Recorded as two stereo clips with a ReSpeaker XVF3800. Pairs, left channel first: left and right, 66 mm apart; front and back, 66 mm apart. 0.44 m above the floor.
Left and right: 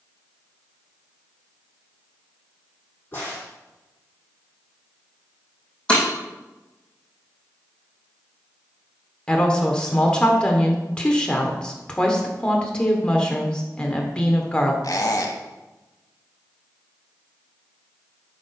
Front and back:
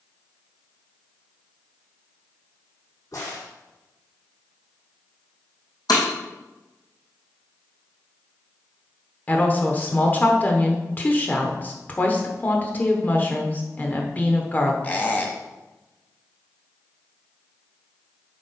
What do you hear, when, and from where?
3.1 s a crack: 30° left, 3.5 m
5.9 s breaking glass: 15° left, 3.5 m
9.3 s a woman speaking: 25° left, 0.9 m
14.8 s a squeak: 60° left, 1.0 m